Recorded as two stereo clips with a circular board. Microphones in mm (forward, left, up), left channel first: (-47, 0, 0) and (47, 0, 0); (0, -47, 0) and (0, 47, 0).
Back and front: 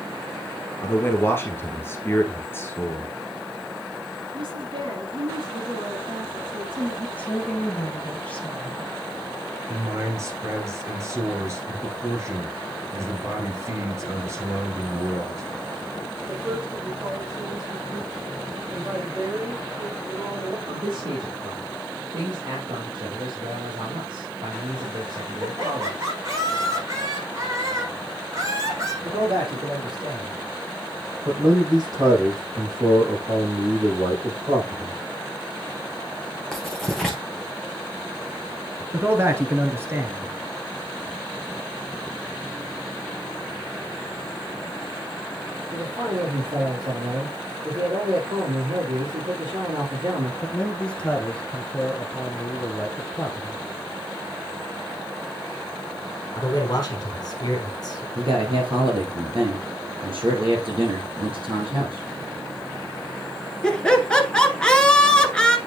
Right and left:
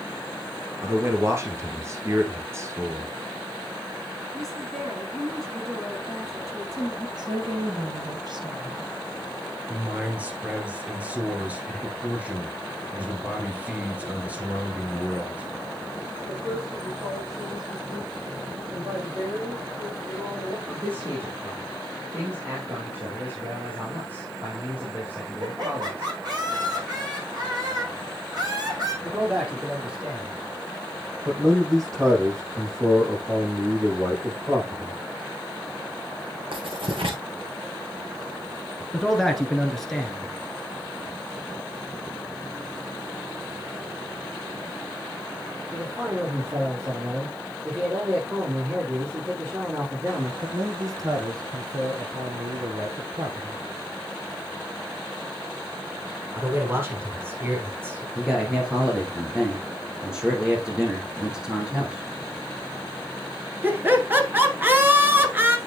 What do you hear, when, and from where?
0.8 s a man speaking: 130° left, 1.6 m
4.3 s a woman speaking: straight ahead, 3.5 m
7.2 s a woman speaking: 110° left, 3 m
9.7 s a man speaking: 25° left, 2 m
16.2 s a woman speaking: 75° left, 4 m
20.7 s a man speaking: 25° left, 3.5 m
25.4 s laughter: 50° left, 6 m
29.0 s a man speaking: 10° left, 3.5 m
31.2 s a man speaking: 40° left, 5.5 m
36.5 s writing: 90° left, 2 m
38.9 s a man speaking: 10° right, 1.3 m
45.7 s a man speaking: 30° left, 5.5 m
50.4 s a man speaking: 105° left, 1.7 m
56.3 s a man speaking: 145° left, 3 m
58.1 s a man speaking: 10° left, 5.5 m
63.6 s laughter: 115° left, 1.5 m